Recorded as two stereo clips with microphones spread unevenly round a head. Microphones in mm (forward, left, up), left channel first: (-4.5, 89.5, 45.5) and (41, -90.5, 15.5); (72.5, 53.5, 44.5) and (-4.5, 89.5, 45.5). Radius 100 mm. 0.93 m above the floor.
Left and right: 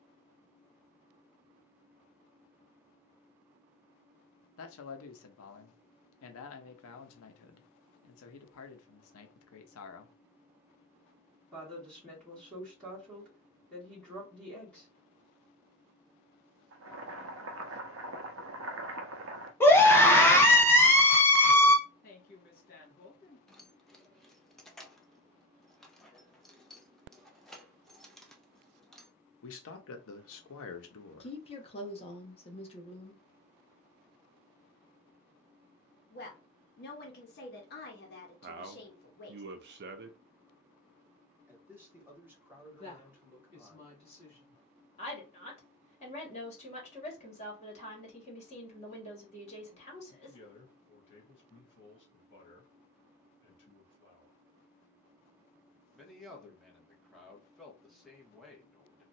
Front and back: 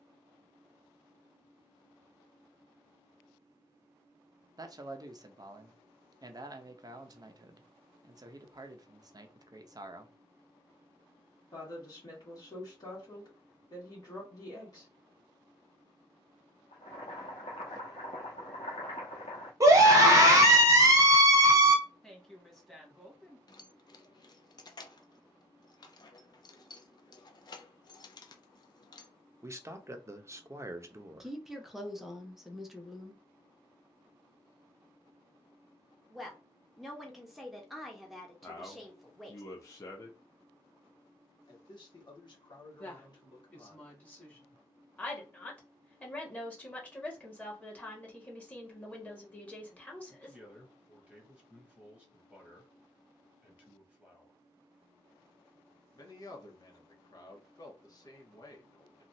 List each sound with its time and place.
4.6 s a man speaking: 110° left, 0.7 m
11.5 s a woman speaking: 15° left, 1.7 m
16.7 s boiling: 60° right, 0.6 m
19.6 s a scream: 175° right, 0.8 m
22.0 s a woman speaking: 60° left, 1.6 m
23.5 s keys jangling: 15° left, 0.6 m
29.4 s a man speaking: 100° left, 0.8 m
31.2 s a woman speaking: 70° left, 0.8 m
36.1 s a woman speaking: 65° left, 1.0 m
38.4 s a man speaking: 85° right, 0.5 m
41.5 s a man speaking: straight ahead, 1.4 m
42.8 s a woman speaking: 45° left, 2 m
45.0 s a woman speaking: 45° left, 1.8 m
50.1 s a man speaking: 70° left, 1.4 m
55.9 s a man speaking: 10° left, 1.3 m